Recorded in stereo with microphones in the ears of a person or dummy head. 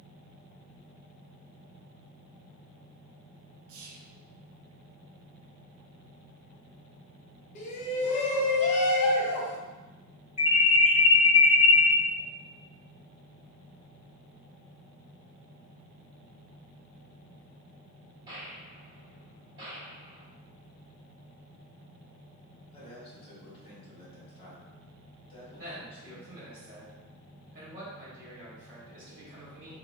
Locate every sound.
3.7 s whispering: 70° right (ahead or behind), 0.5 m
7.5 s a shout: 40° left (ahead or behind), 0.9 m
10.4 s an alarm: 35° left (ahead or behind), 1.5 m
18.3 s a gunshot: 25° right (ahead or behind), 1.9 m
22.7 s a man speaking: 30° left (ahead or behind), 1.5 m
25.6 s a man speaking: 30° right (ahead or behind), 1.8 m